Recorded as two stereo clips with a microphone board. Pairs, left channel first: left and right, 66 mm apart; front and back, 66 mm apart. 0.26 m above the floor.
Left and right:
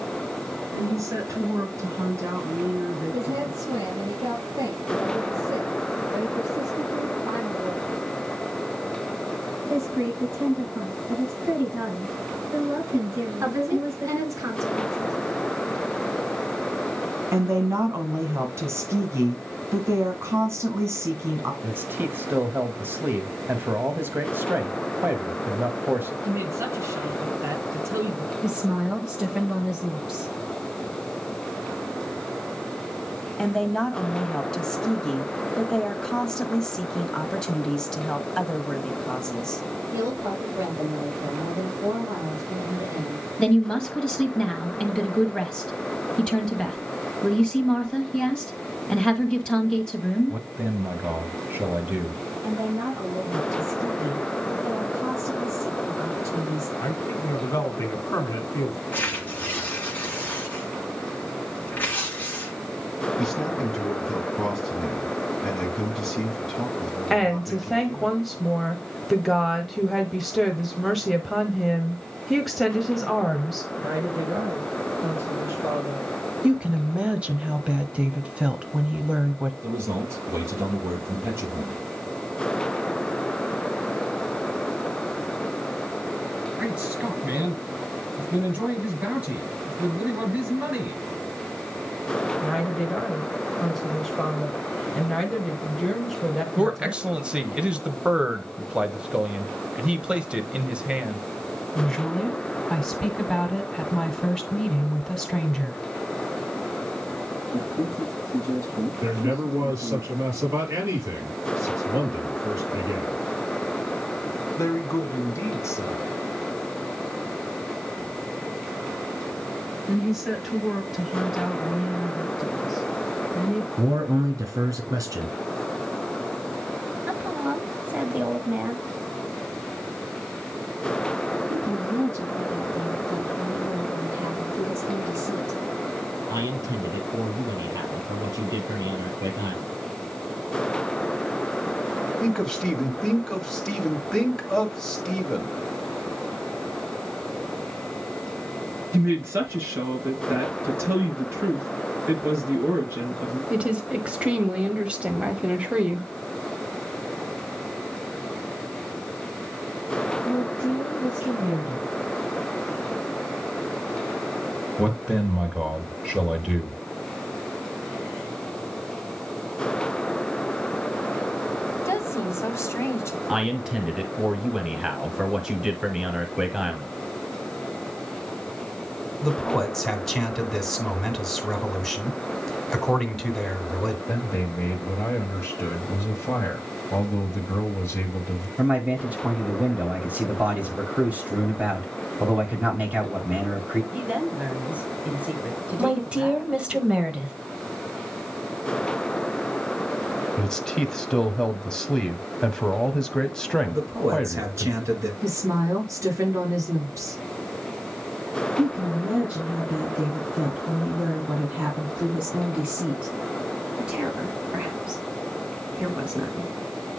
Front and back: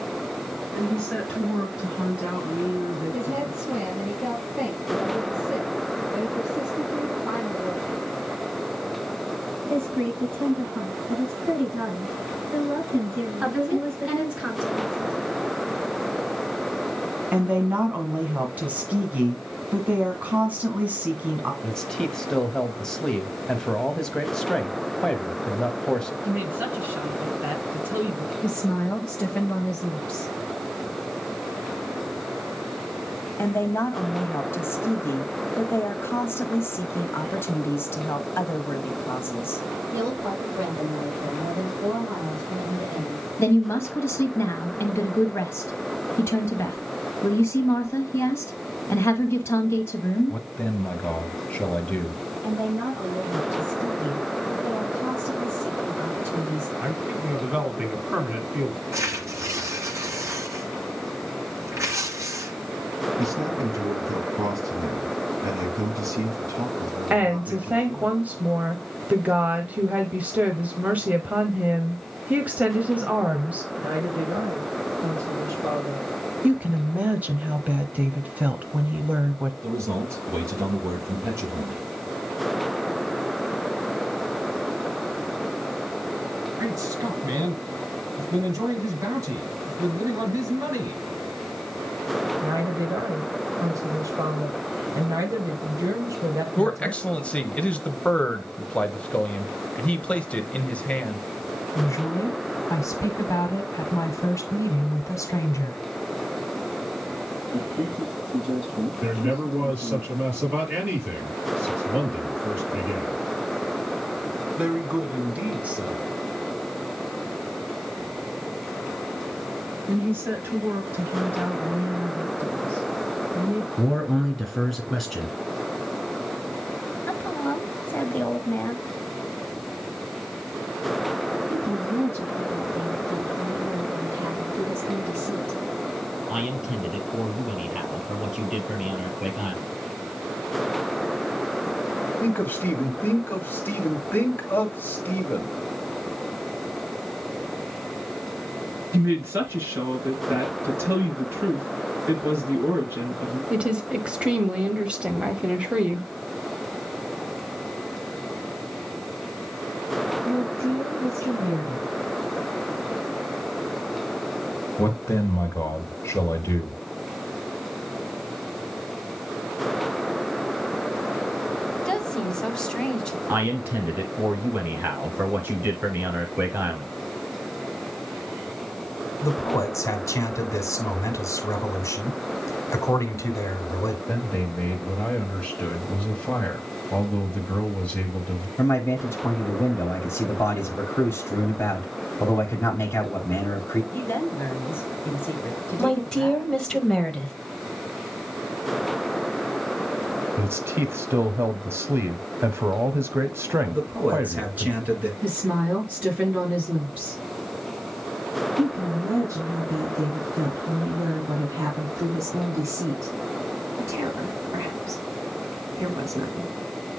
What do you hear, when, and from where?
0.7 s a woman speaking: 90° right, 2.5 m; by 3.5 s 150° right, 1.7 m
3.1 s a woman speaking: 105° right, 6.5 m
9.7 s a woman speaking: 135° right, 3.5 m
13.4 s a woman speaking: 110° right, 3.5 m
17.3 s a woman speaking: 120° right, 1.8 m
21.6 s a man speaking: 75° right, 1.3 m
26.2 s a woman speaking: 125° right, 3 m
28.4 s a woman speaking: 30° right, 1.3 m
33.4 s a woman speaking: 15° left, 1.3 m
39.9 s a woman speaking: 130° right, 6.5 m
43.4 s a woman speaking: 20° left, 1.3 m
50.3 s a man speaking: 60° right, 1.1 m
52.4 s a woman speaking: 125° right, 5.5 m
56.8 s a man speaking: 110° left, 1.7 m
58.9 s tearing paper: 150° left, 1.8 m
63.2 s a man speaking: straight behind, 1.9 m
67.1 s a woman speaking: 175° right, 1.1 m
73.8 s a woman speaking: 140° right, 5.5 m
76.4 s a woman speaking: 140° right, 1.0 m
79.6 s a man speaking: 135° right, 5.5 m
86.6 s a man speaking: 155° right, 3.5 m
92.4 s a woman speaking: 175° left, 2.5 m
96.6 s a man speaking: 45° right, 1.0 m
101.8 s a woman speaking: 10° left, 2 m
107.5 s a man speaking: 115° right, 6 m
109.0 s a man speaking: 125° right, 5 m
114.6 s a man speaking: 115° left, 1.9 m
119.9 s a woman speaking: 170° right, 1.7 m
123.8 s a man speaking: 90° right, 3 m
127.1 s a woman speaking: 45° right, 1.5 m
131.5 s a woman speaking: 125° right, 5 m
136.3 s a man speaking: 105° right, 6 m
142.2 s a man speaking: 15° left, 1.7 m
148.9 s a woman speaking: 135° right, 3.5 m
153.5 s a woman speaking: 130° right, 1.0 m
160.2 s a woman speaking: 150° right, 4 m
164.8 s a man speaking: 10° right, 1.9 m
171.8 s a woman speaking: 70° left, 1.4 m
173.3 s a man speaking: 160° right, 1.5 m
179.2 s a man speaking: 10° left, 1.8 m
184.1 s a man speaking: 60° left, 1.2 m
188.6 s a man speaking: 35° right, 1.6 m
193.9 s a woman speaking: 35° right, 1.6 m
195.8 s a woman speaking: 60° right, 1.4 m
200.4 s a man speaking: 165° left, 1.2 m
203.7 s a man speaking: 120° right, 2.5 m
205.2 s a woman speaking: 120° right, 4 m
208.6 s a woman speaking: 155° right, 3 m
213.8 s a woman speaking: 160° right, 3 m